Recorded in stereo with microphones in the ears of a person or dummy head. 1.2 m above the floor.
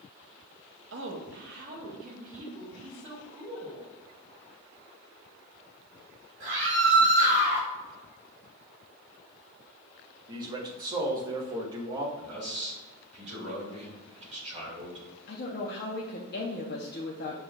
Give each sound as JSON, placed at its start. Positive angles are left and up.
{"t": 0.9, "sound": "a woman speaking", "side_deg": -60, "distance_m": 0.6}
{"t": 6.4, "sound": "a scream", "side_deg": -50, "distance_m": 1.9}
{"t": 10.3, "sound": "a man speaking", "side_deg": -20, "distance_m": 0.9}
{"t": 12.2, "sound": "a man speaking", "side_deg": -35, "distance_m": 2.0}
{"t": 15.3, "sound": "a woman speaking", "side_deg": 45, "distance_m": 0.6}